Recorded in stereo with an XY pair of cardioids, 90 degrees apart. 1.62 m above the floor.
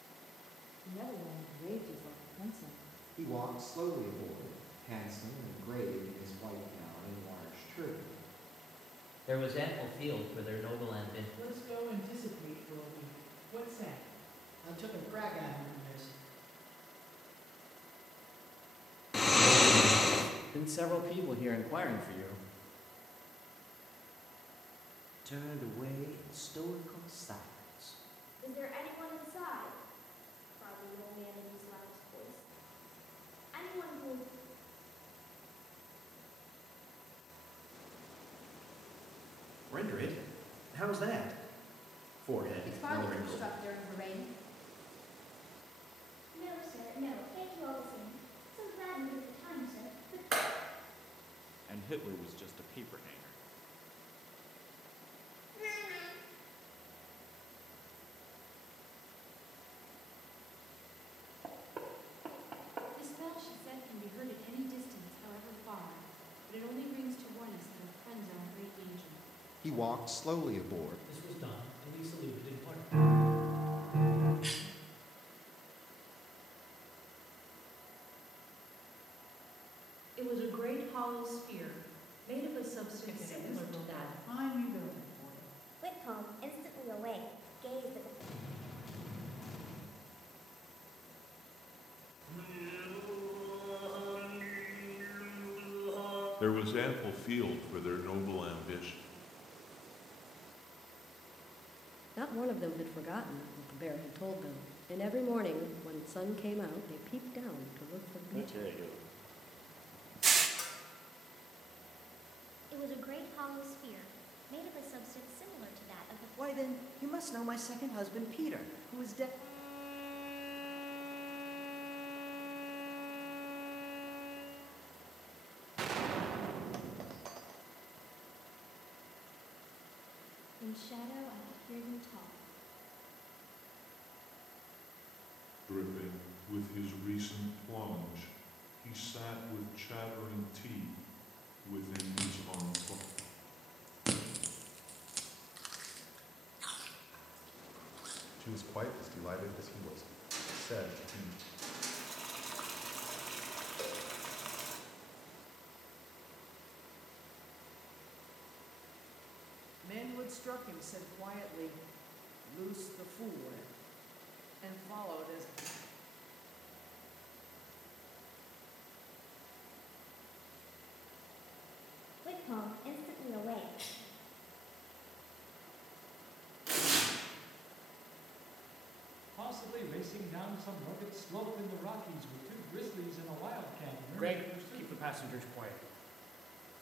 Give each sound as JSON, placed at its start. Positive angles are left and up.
{"t": 0.8, "sound": "a woman speaking", "azimuth_deg": 40, "distance_m": 1.3}
{"t": 3.2, "sound": "a man speaking", "azimuth_deg": -55, "distance_m": 1.1}
{"t": 9.3, "sound": "a man speaking", "azimuth_deg": 65, "distance_m": 1.9}
{"t": 11.4, "sound": "a woman speaking", "azimuth_deg": -70, "distance_m": 1.9}
{"t": 14.6, "sound": "a man speaking", "azimuth_deg": -60, "distance_m": 1.6}
{"t": 19.1, "sound": "snoring", "azimuth_deg": 30, "distance_m": 0.7}
{"t": 20.5, "sound": "a man speaking", "azimuth_deg": 45, "distance_m": 0.8}
{"t": 25.2, "sound": "a woman speaking", "azimuth_deg": 0, "distance_m": 0.8}
{"t": 28.4, "sound": "a woman speaking", "azimuth_deg": 60, "distance_m": 1.6}
{"t": 39.7, "sound": "a man speaking", "azimuth_deg": -60, "distance_m": 1.2}
{"t": 42.6, "sound": "a woman speaking", "azimuth_deg": 50, "distance_m": 1.8}
{"t": 46.3, "sound": "a woman speaking", "azimuth_deg": -60, "distance_m": 1.4}
{"t": 50.3, "sound": "a clap", "azimuth_deg": -65, "distance_m": 2.5}
{"t": 51.7, "sound": "a man speaking", "azimuth_deg": 10, "distance_m": 0.6}
{"t": 55.5, "sound": "a child speaking", "azimuth_deg": 65, "distance_m": 1.8}
{"t": 61.4, "sound": "knocking", "azimuth_deg": -50, "distance_m": 1.1}
{"t": 63.0, "sound": "a woman speaking", "azimuth_deg": -60, "distance_m": 1.3}
{"t": 69.6, "sound": "a man speaking", "azimuth_deg": 35, "distance_m": 0.5}
{"t": 71.1, "sound": "a man speaking", "azimuth_deg": 60, "distance_m": 1.8}
{"t": 72.9, "sound": "a piano", "azimuth_deg": -45, "distance_m": 1.4}
{"t": 74.4, "sound": "a cough", "azimuth_deg": -10, "distance_m": 0.8}
{"t": 80.2, "sound": "a woman speaking", "azimuth_deg": -60, "distance_m": 1.5}
{"t": 83.1, "sound": "a woman speaking", "azimuth_deg": 70, "distance_m": 1.4}
{"t": 85.8, "sound": "a woman speaking", "azimuth_deg": -25, "distance_m": 1.1}
{"t": 88.2, "sound": "an explosion", "azimuth_deg": 40, "distance_m": 1.0}
{"t": 92.3, "sound": "singing", "azimuth_deg": -50, "distance_m": 1.2}
{"t": 96.4, "sound": "a man speaking", "azimuth_deg": 65, "distance_m": 0.7}
{"t": 102.2, "sound": "a woman speaking", "azimuth_deg": 20, "distance_m": 0.7}
{"t": 108.3, "sound": "a rattle", "azimuth_deg": -50, "distance_m": 0.6}
{"t": 110.6, "sound": "a bell", "azimuth_deg": 65, "distance_m": 1.3}
{"t": 112.7, "sound": "a woman speaking", "azimuth_deg": -70, "distance_m": 0.8}
{"t": 116.4, "sound": "a man speaking", "azimuth_deg": -20, "distance_m": 0.7}
{"t": 119.4, "sound": "a violin", "azimuth_deg": 50, "distance_m": 1.7}
{"t": 125.8, "sound": "a gunshot", "azimuth_deg": -65, "distance_m": 0.5}
{"t": 130.6, "sound": "a woman speaking", "azimuth_deg": 60, "distance_m": 0.9}
{"t": 135.7, "sound": "a man speaking", "azimuth_deg": 50, "distance_m": 1.3}
{"t": 141.9, "sound": "chewing", "azimuth_deg": -25, "distance_m": 0.7}
{"t": 148.4, "sound": "a man speaking", "azimuth_deg": 25, "distance_m": 1.1}
{"t": 150.3, "sound": "a cupboard door", "azimuth_deg": -70, "distance_m": 1.2}
{"t": 151.9, "sound": "boiling", "azimuth_deg": -35, "distance_m": 0.8}
{"t": 153.8, "sound": "a cowbell", "azimuth_deg": -15, "distance_m": 1.1}
{"t": 159.8, "sound": "a woman speaking", "azimuth_deg": -55, "distance_m": 0.8}
{"t": 165.6, "sound": "a gunshot", "azimuth_deg": -65, "distance_m": 1.5}
{"t": 172.2, "sound": "a woman speaking", "azimuth_deg": 65, "distance_m": 0.8}
{"t": 173.8, "sound": "a cough", "azimuth_deg": 40, "distance_m": 1.3}
{"t": 176.7, "sound": "tearing paper", "azimuth_deg": -70, "distance_m": 2.5}
{"t": 179.4, "sound": "a man speaking", "azimuth_deg": -55, "distance_m": 1.6}
{"t": 184.2, "sound": "a man speaking", "azimuth_deg": -65, "distance_m": 0.9}